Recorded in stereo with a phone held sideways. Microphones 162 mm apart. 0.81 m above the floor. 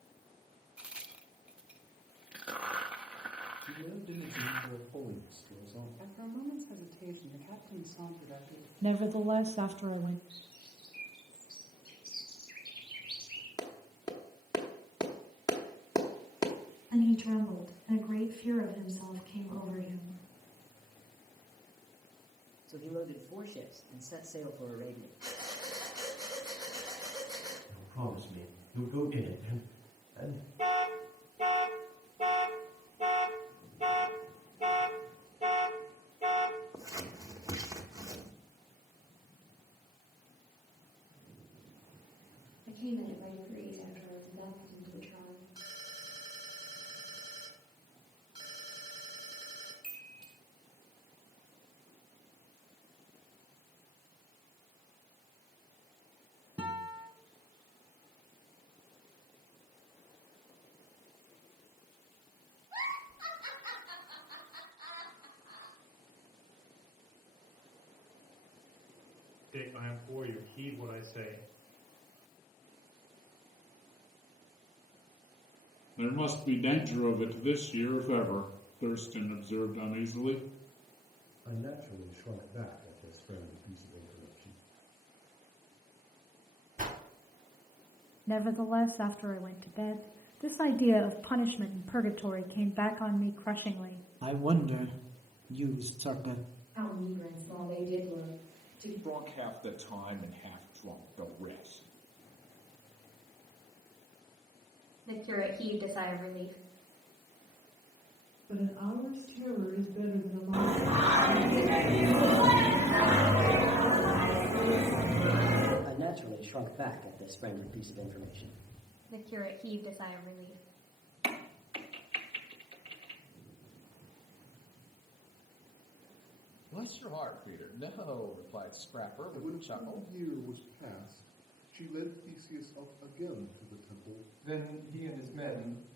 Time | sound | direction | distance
0.8 | a crack | 5° right (ahead or behind) | 0.5 m
3.7 | a man speaking | 30° right (ahead or behind) | 1.2 m
6.0 | a woman speaking | 65° right (ahead or behind) | 1.6 m
8.8 | a woman speaking | 40° right (ahead or behind) | 0.6 m
10.3 | a bird | 70° right (ahead or behind) | 1.5 m
13.6 | a clap | 25° left (ahead or behind) | 1.0 m
16.9 | a woman speaking | 65° right (ahead or behind) | 4.5 m
22.7 | a man speaking | 20° right (ahead or behind) | 1.2 m
25.2 | breathing | 25° right (ahead or behind) | 2.5 m
27.7 | a man speaking | 45° right (ahead or behind) | 3.5 m
30.6 | an alarm | 45° right (ahead or behind) | 1.2 m
36.7 | scissors | 20° right (ahead or behind) | 1.0 m
42.7 | a woman speaking | 70° right (ahead or behind) | 4.5 m
45.5 | a ringtone | 35° right (ahead or behind) | 2.5 m
49.8 | a chime | 65° right (ahead or behind) | 4.5 m
56.6 | a guitar | 35° right (ahead or behind) | 2 m
62.7 | a giggle | 25° right (ahead or behind) | 3.5 m
69.5 | a man speaking | 50° right (ahead or behind) | 1.8 m
76.0 | a man speaking | 40° left (ahead or behind) | 1.3 m
81.5 | a man speaking | 35° right (ahead or behind) | 3 m
86.8 | a whoosh | 50° right (ahead or behind) | 1.0 m
88.3 | a woman speaking | 10° left (ahead or behind) | 0.6 m
94.2 | a man speaking | 40° right (ahead or behind) | 0.8 m
96.7 | a woman speaking | 65° right (ahead or behind) | 4.5 m
99.0 | a man speaking | 45° right (ahead or behind) | 1.1 m
105.1 | a woman speaking | 25° right (ahead or behind) | 2 m
108.5 | a woman speaking | 50° right (ahead or behind) | 2.0 m
110.5 | singing | 45° right (ahead or behind) | 3.5 m
115.8 | a man speaking | 30° right (ahead or behind) | 1.4 m
117.7 | footsteps | 45° right (ahead or behind) | 1.6 m
119.1 | a woman speaking | 25° right (ahead or behind) | 1.0 m
121.2 | a crack | 35° right (ahead or behind) | 0.9 m
126.7 | a man speaking | 35° left (ahead or behind) | 0.8 m
129.3 | a man speaking | 65° right (ahead or behind) | 1.5 m
134.4 | a man speaking | 30° right (ahead or behind) | 4.5 m